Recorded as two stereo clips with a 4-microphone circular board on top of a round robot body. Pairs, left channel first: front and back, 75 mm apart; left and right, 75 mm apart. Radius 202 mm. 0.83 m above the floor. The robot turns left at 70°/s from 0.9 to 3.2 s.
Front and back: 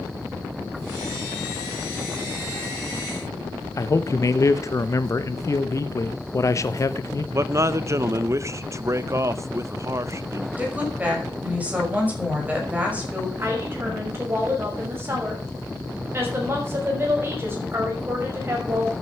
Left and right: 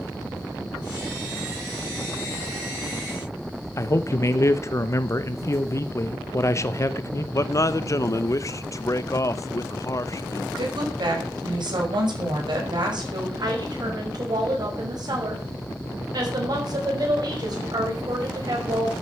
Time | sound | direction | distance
3.8 | a man speaking | 45° left | 1.1 m
7.3 | a man speaking | 135° left | 1.0 m
10.6 | a woman speaking | 110° right | 5.5 m
13.4 | a woman speaking | 120° right | 5.5 m